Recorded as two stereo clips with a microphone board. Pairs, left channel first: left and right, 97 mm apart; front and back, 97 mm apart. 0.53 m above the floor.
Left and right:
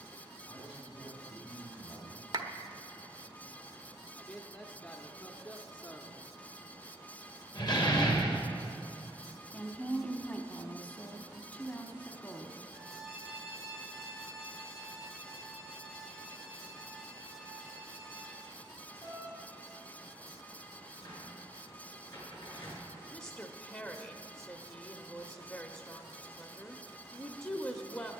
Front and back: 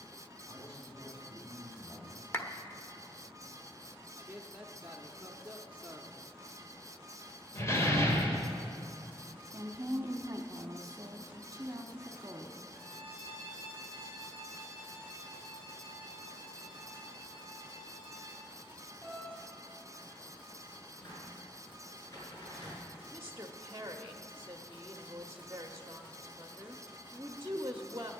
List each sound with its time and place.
0.5 s a man speaking: 60° left, 4.5 m; by 2.2 s 70° left, 3 m
2.3 s a clap: 60° right, 1.0 m
4.2 s a man speaking: 120° left, 0.8 m
7.5 s a door slam: 55° left, 1.9 m
9.5 s a woman speaking: 155° left, 1.0 m
12.7 s a violin: 5° right, 6 m
19.0 s a doorbell: 60° left, 5.5 m
21.0 s a cupboard door: 50° left, 6 m
23.1 s a woman speaking: 135° left, 0.8 m